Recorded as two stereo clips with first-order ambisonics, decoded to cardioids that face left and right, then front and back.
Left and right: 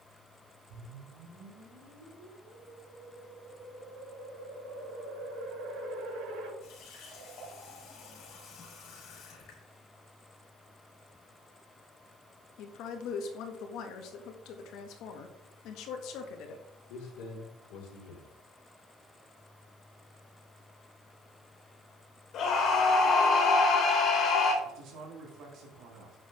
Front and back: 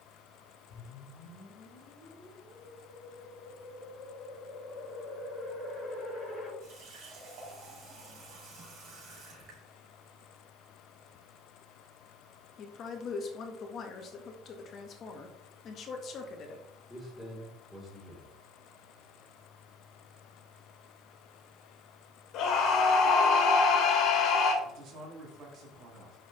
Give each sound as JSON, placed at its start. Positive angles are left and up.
{"t": 0.7, "sound": "a whoosh", "azimuth_deg": -60, "distance_m": 4.5}
{"t": 6.6, "sound": "a running tap", "azimuth_deg": 135, "distance_m": 4.0}
{"t": 12.6, "sound": "a woman speaking", "azimuth_deg": 55, "distance_m": 1.6}
{"t": 16.9, "sound": "a man speaking", "azimuth_deg": 90, "distance_m": 4.0}
{"t": 22.3, "sound": "a scream", "azimuth_deg": 40, "distance_m": 2.5}
{"t": 24.6, "sound": "a man speaking", "azimuth_deg": -130, "distance_m": 3.0}